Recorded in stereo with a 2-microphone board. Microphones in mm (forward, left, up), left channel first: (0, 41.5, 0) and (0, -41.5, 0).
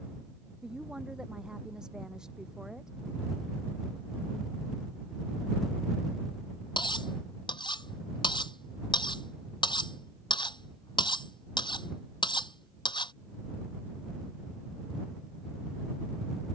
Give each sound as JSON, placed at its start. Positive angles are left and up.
{"t": 0.6, "sound": "a woman speaking", "side_deg": -10}
{"t": 6.8, "sound": "cutlery clinking", "side_deg": 65}